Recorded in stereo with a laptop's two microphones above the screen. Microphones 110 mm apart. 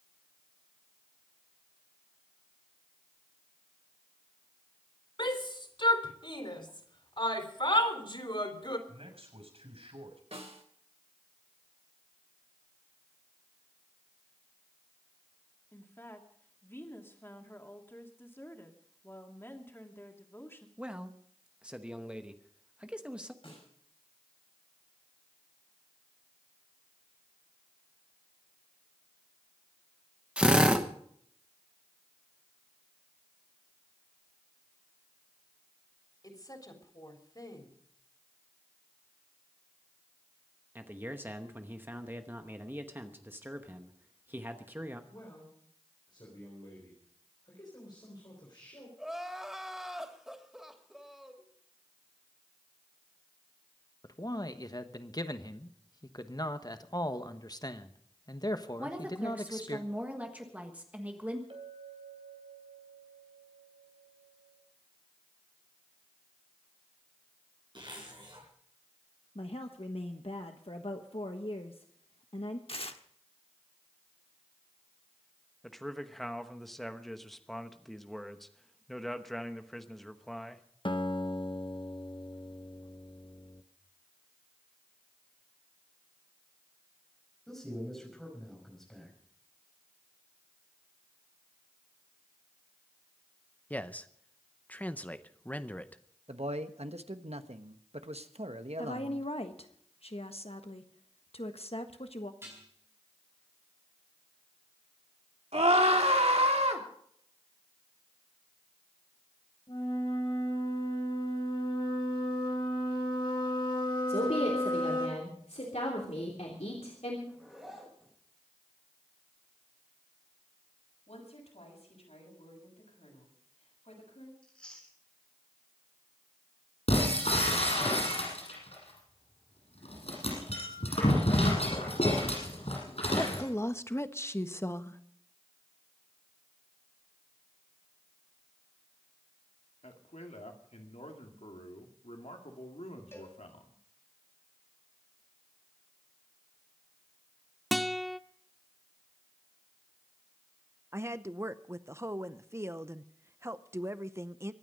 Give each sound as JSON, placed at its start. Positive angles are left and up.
{"t": 5.2, "sound": "a shout", "side_deg": 50, "distance_m": 3.5}
{"t": 8.9, "sound": "a man speaking", "side_deg": -60, "distance_m": 6.5}
{"t": 10.3, "sound": "a snare drum", "side_deg": -65, "distance_m": 3.0}
{"t": 15.7, "sound": "a woman speaking", "side_deg": 20, "distance_m": 2.5}
{"t": 20.8, "sound": "a man speaking", "side_deg": -10, "distance_m": 0.9}
{"t": 23.4, "sound": "a snare drum", "side_deg": 55, "distance_m": 5.5}
{"t": 30.4, "sound": "a drill", "side_deg": -10, "distance_m": 1.1}
{"t": 36.2, "sound": "a woman speaking", "side_deg": 40, "distance_m": 3.5}
{"t": 40.8, "sound": "a man speaking", "side_deg": -20, "distance_m": 0.9}
{"t": 45.1, "sound": "a man speaking", "side_deg": 40, "distance_m": 4.0}
{"t": 49.0, "sound": "crying", "side_deg": -5, "distance_m": 3.0}
{"t": 54.0, "sound": "a man speaking", "side_deg": 35, "distance_m": 1.3}
{"t": 58.8, "sound": "a woman speaking", "side_deg": -15, "distance_m": 1.4}
{"t": 61.5, "sound": "a clink", "side_deg": -60, "distance_m": 2.5}
{"t": 67.8, "sound": "a zipper", "side_deg": -45, "distance_m": 5.0}
{"t": 69.3, "sound": "a woman speaking", "side_deg": 60, "distance_m": 0.9}
{"t": 72.7, "sound": "tearing paper", "side_deg": 60, "distance_m": 1.1}
{"t": 75.6, "sound": "a man speaking", "side_deg": 0, "distance_m": 0.9}
{"t": 80.8, "sound": "a guitar", "side_deg": 50, "distance_m": 0.7}
{"t": 87.5, "sound": "a man speaking", "side_deg": 0, "distance_m": 5.0}
{"t": 93.7, "sound": "a man speaking", "side_deg": 15, "distance_m": 0.7}
{"t": 96.3, "sound": "a man speaking", "side_deg": -70, "distance_m": 1.1}
{"t": 98.8, "sound": "a woman speaking", "side_deg": 65, "distance_m": 1.4}
{"t": 102.4, "sound": "dishes clattering", "side_deg": -25, "distance_m": 5.0}
{"t": 105.5, "sound": "a scream", "side_deg": -75, "distance_m": 3.5}
{"t": 109.7, "sound": "a flute", "side_deg": 45, "distance_m": 4.0}
{"t": 114.1, "sound": "a woman speaking", "side_deg": 80, "distance_m": 3.0}
{"t": 117.3, "sound": "a zipper", "side_deg": -5, "distance_m": 5.5}
{"t": 121.1, "sound": "a woman speaking", "side_deg": 80, "distance_m": 6.5}
{"t": 124.4, "sound": "chewing", "side_deg": 10, "distance_m": 4.0}
{"t": 126.9, "sound": "breaking glass", "side_deg": 65, "distance_m": 6.0}
{"t": 133.2, "sound": "a woman speaking", "side_deg": 25, "distance_m": 1.0}
{"t": 139.8, "sound": "a man speaking", "side_deg": 80, "distance_m": 2.5}
{"t": 143.1, "sound": "a cowbell", "side_deg": 20, "distance_m": 2.0}
{"t": 147.7, "sound": "a guitar", "side_deg": 0, "distance_m": 0.7}
{"t": 150.9, "sound": "a woman speaking", "side_deg": -25, "distance_m": 0.7}